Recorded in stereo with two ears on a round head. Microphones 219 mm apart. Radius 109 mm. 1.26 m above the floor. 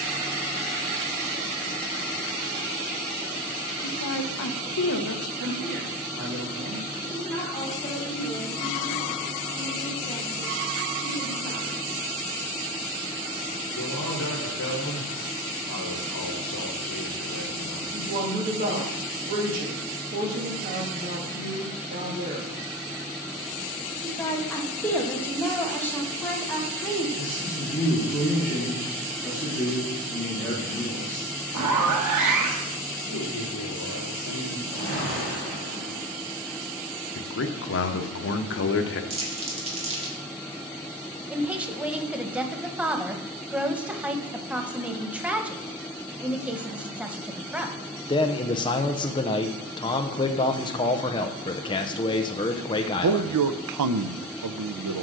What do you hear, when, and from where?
3.8 s a woman speaking: 65° left (ahead or behind), 1.0 m
5.4 s a man speaking: 75° right (ahead or behind), 2.5 m
7.0 s a woman speaking: 15° left (ahead or behind), 4.5 m
13.8 s a man speaking: 50° left (ahead or behind), 4 m
17.9 s a woman speaking: 35° right (ahead or behind), 2.5 m
24.0 s a woman speaking: 10° left (ahead or behind), 1.6 m
27.2 s a man speaking: 10° left (ahead or behind), 3.5 m
31.5 s a zipper: 80° right, 1.6 m
33.1 s a man speaking: 60° left (ahead or behind), 2.5 m
34.7 s a whoosh: 20° left (ahead or behind), 6 m
37.1 s a man speaking: 50° left (ahead or behind), 0.9 m
39.1 s crumpling: 25° right (ahead or behind), 2.5 m
41.3 s a woman speaking: 5° right (ahead or behind), 1.1 m
48.1 s a man speaking: 20° left (ahead or behind), 0.7 m
53.0 s a man speaking: 80° right, 0.6 m